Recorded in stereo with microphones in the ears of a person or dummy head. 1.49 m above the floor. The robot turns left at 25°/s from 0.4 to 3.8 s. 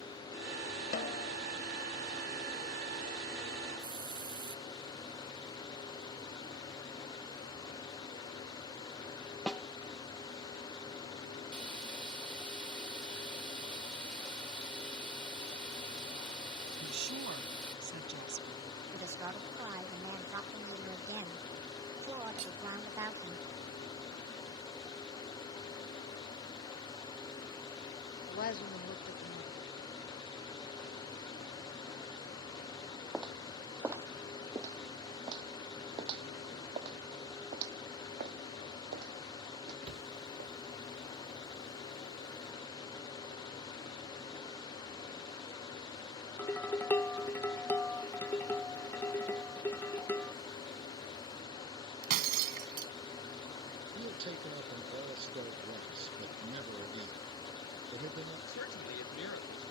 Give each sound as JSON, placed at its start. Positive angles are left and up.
{"t": 0.9, "sound": "a snare drum", "side_deg": 50}
{"t": 3.8, "sound": "a hiss", "side_deg": -25}
{"t": 9.5, "sound": "a snare drum", "side_deg": 5}
{"t": 11.5, "sound": "frying", "side_deg": 5}
{"t": 16.8, "sound": "a woman speaking", "side_deg": -60}
{"t": 18.9, "sound": "a woman speaking", "side_deg": -15}
{"t": 22.4, "sound": "cutlery clinking", "side_deg": -70}
{"t": 28.3, "sound": "a woman speaking", "side_deg": 50}
{"t": 33.1, "sound": "footsteps", "side_deg": 0}
{"t": 39.8, "sound": "a cupboard door", "side_deg": -35}
{"t": 46.4, "sound": "dishes clattering", "side_deg": 5}
{"t": 52.0, "sound": "breaking glass", "side_deg": -45}
{"t": 54.0, "sound": "a man speaking", "side_deg": -30}
{"t": 58.5, "sound": "a man speaking", "side_deg": 75}